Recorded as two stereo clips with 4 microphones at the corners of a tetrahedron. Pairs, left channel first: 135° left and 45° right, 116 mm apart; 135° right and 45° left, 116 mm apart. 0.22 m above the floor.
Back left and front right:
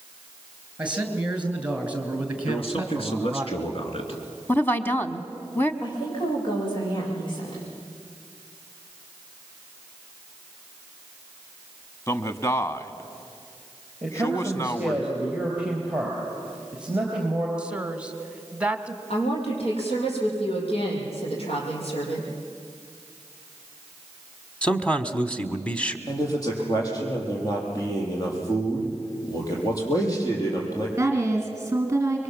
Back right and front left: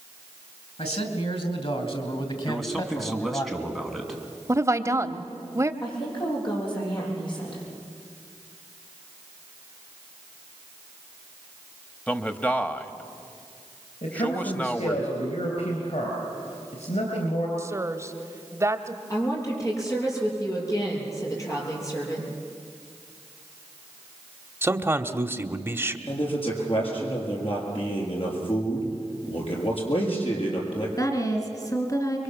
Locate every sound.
0.8 s a man speaking: 125° right, 4 m; by 3.5 s 100° right, 1.9 m
2.5 s a man speaking: 135° left, 3 m
4.5 s a woman speaking: 80° left, 1.0 m
5.8 s a woman speaking: straight behind, 9 m
12.1 s a man speaking: 165° left, 1.0 m
14.0 s a man speaking: 125° right, 4 m
17.6 s a woman speaking: 20° left, 1.1 m
19.1 s a woman speaking: 165° left, 6.5 m
24.6 s a man speaking: 75° left, 1.1 m
26.1 s a man speaking: 170° right, 6.5 m
31.0 s a woman speaking: 95° right, 1.9 m